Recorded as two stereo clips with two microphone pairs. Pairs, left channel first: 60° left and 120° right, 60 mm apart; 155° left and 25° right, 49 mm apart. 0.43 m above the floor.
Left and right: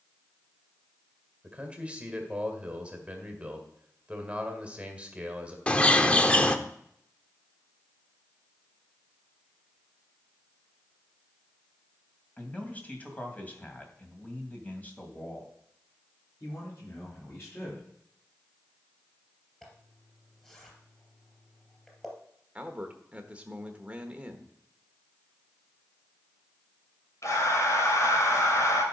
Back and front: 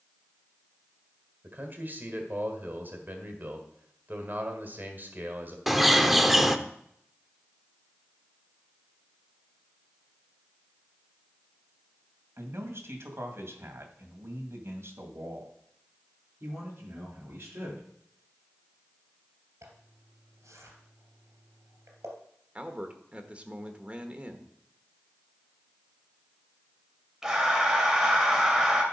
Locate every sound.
1.4 s a man speaking: 55° right, 1.8 m
5.7 s a bird: 55° left, 0.7 m
12.4 s a man speaking: straight ahead, 2.5 m
16.4 s a man speaking: 10° left, 6.5 m
19.6 s a zipper: 20° right, 3 m
22.6 s a man speaking: 65° right, 1.2 m
27.2 s breathing: 55° left, 2 m